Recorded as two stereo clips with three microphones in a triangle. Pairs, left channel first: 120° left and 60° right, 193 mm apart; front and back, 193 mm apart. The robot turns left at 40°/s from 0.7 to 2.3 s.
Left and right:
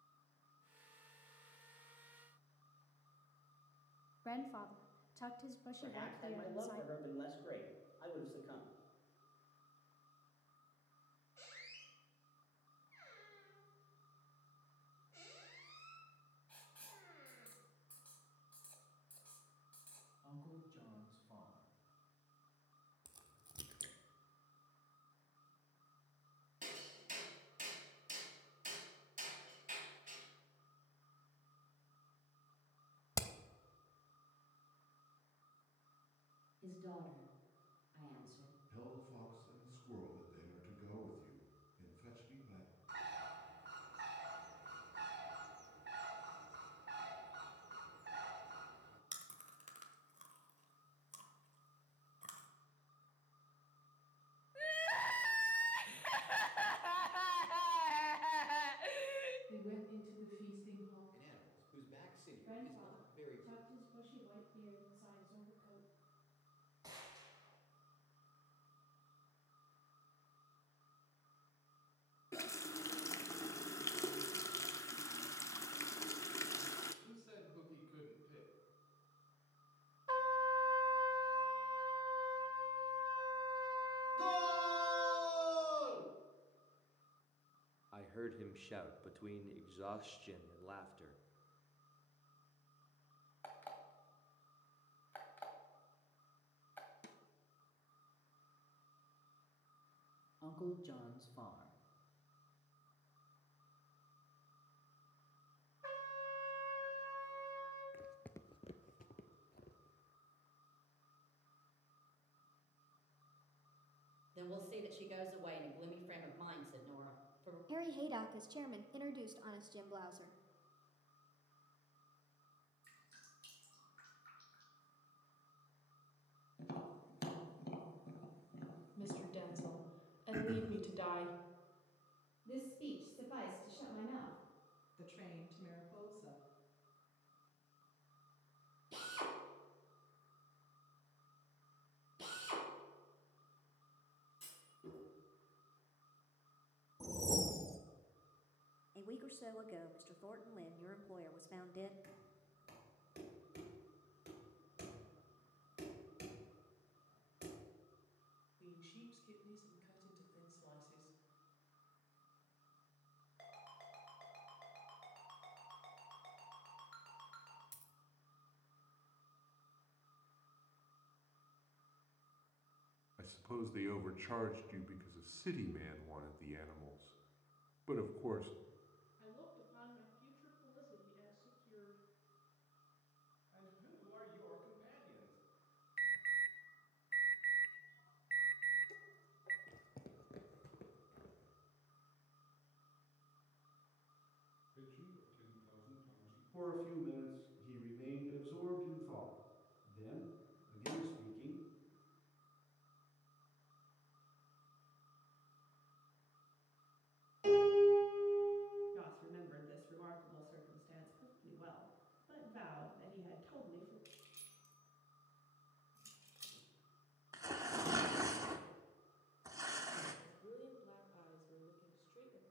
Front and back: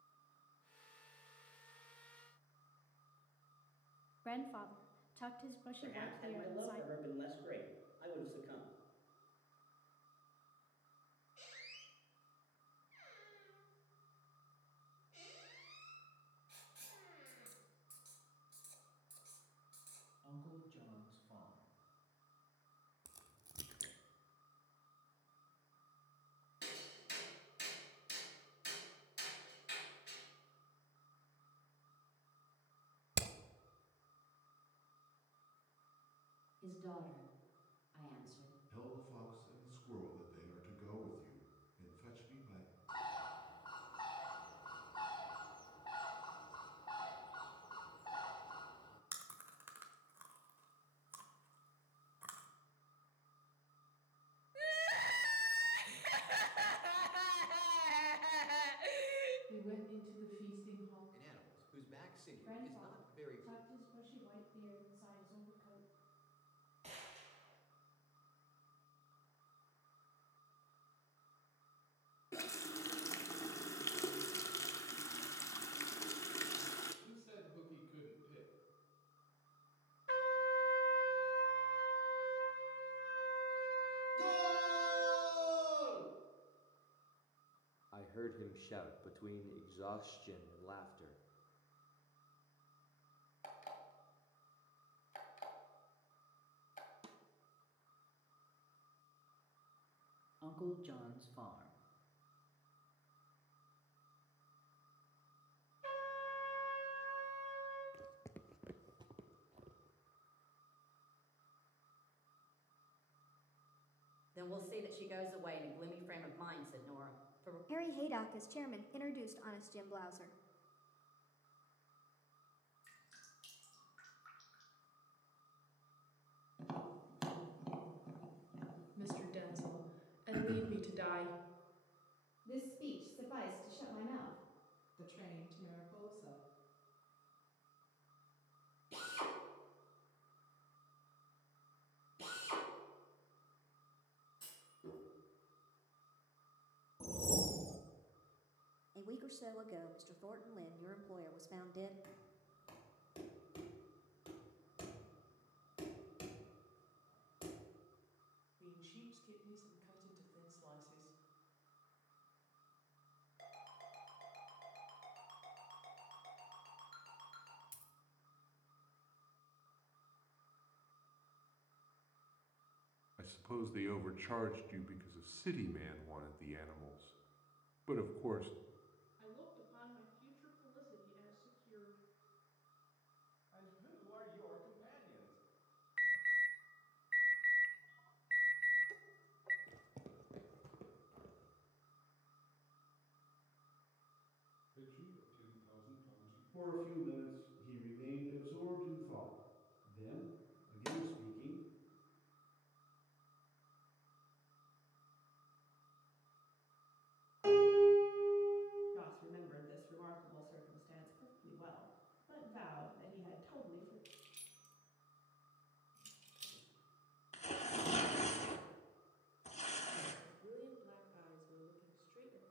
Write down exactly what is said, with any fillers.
Grandfather tucked his bushy white beard inside. Perhaps had my love for her been less great, I would have succumbed. Uncle John's Farm. His daughter, I answered. Tell the fox and the squirrel that they are to go with you and fetch me back. We went into the feasting hall. An animal whose back sinew is not very... tucked his bushy white beard inside his overcoat. Who said Hooky couldn't pick? I heard him shout between exhaustion and laughter. Uncle John's Farm. Then we'll see that she goes away in a gloomy frame of mind, said Nora. For Harry Haydock, as chairman, introduced Honest Jim Blouser. Mister Denzel, and leave me to die. This speech sufficed to shut my mouth. The train to Mariposa. A week or so ago, Mister Thornton Lynn, your employer, was found dead. Being sheep's kidneys and cut into thin slices. I suppose they overcharged you because a city man wanted the animals. But of course, I looked upon my future felicity as secured. And who are your companions? Picture of ten thousand pounds. For a few minutes, he remained absorbed in thought. Then, again speaking, remembered this remarkable circumstance perfectly well, but vowed that he had totally forgotten. Brilliant black eyes were looking straight at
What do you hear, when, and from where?
4.2 s a woman speaking: 70° left, 0.7 m
5.8 s a man speaking: 175° right, 2 m
11.4 s a squeak: 45° left, 2 m
16.5 s writing: 160° right, 1.8 m
20.2 s a man speaking: 125° right, 3.5 m
23.1 s a crack: 115° right, 0.7 m
26.6 s hammering: 15° right, 2 m
33.2 s hammering: 170° right, 0.6 m
36.6 s a woman speaking: 90° right, 5.5 m
38.7 s a man speaking: 90° right, 5.5 m
42.9 s a bird: 65° right, 0.6 m
49.1 s chewing: 100° right, 1.2 m
54.5 s crying: 160° right, 0.5 m
59.5 s a woman speaking: 85° left, 3.5 m
61.1 s a man speaking: 85° left, 2 m
62.5 s a woman speaking: 105° right, 3 m
66.8 s a gunshot: 130° right, 1.9 m
72.3 s a running tap: 60° left, 0.6 m
77.0 s a man speaking: 125° right, 4.5 m
80.1 s a trumpet: 10° left, 0.9 m
84.2 s a shout: 155° right, 3 m
87.9 s a man speaking: 30° left, 0.6 m
93.4 s an alarm clock: 40° left, 1.9 m
97.0 s a snare drum: 125° left, 0.8 m
100.4 s a man speaking: 110° left, 1.0 m
105.8 s a trumpet: 130° right, 3 m
107.9 s footsteps: 10° left, 0.5 m; by 110.0 s 140° left, 1.2 m
114.3 s a woman speaking: 105° right, 1.8 m
117.7 s a woman speaking: 55° right, 0.7 m
122.8 s dripping: 90° right, 5.5 m
126.6 s tapping: 90° left, 1.5 m
129.0 s a woman speaking: 175° left, 1.8 m
130.3 s throat clearing: 125° right, 0.7 m
132.4 s a woman speaking: 65° left, 2.5 m
135.0 s a woman speaking: 65° left, 5.5 m
138.9 s a drill: 125° right, 4.5 m
144.4 s a clunk: 65° left, 5.5 m
147.0 s a whoosh: 50° left, 1.1 m
148.9 s a woman speaking: 170° left, 0.8 m
152.0 s knocking: 60° right, 2.5 m
158.6 s a woman speaking: 110° left, 2.5 m
163.4 s a ringtone: 140° right, 3.5 m
167.7 s a dropped coin: 40° right, 1.1 m
173.2 s a man speaking: 115° right, 0.8 m
179.2 s a woman speaking: 90° left, 5.5 m
183.5 s a man speaking: 70° right, 2.5 m
186.0 s an alarm: 95° left, 0.9 m
189.7 s footsteps: 150° left, 0.9 m; by 191.5 s 125° left, 2.0 m
194.7 s a man speaking: 65° left, 5.5 m
196.5 s a man speaking: 30° left, 3.5 m
200.8 s a snare drum: 90° left, 1.3 m
207.4 s a piano: 105° right, 2.5 m
208.9 s a woman speaking: 110° right, 4.5 m
214.1 s keys jangling: 130° right, 1.3 m
217.3 s tearing paper: 5° left, 0.9 m
220.2 s a woman speaking: 165° left, 1.5 m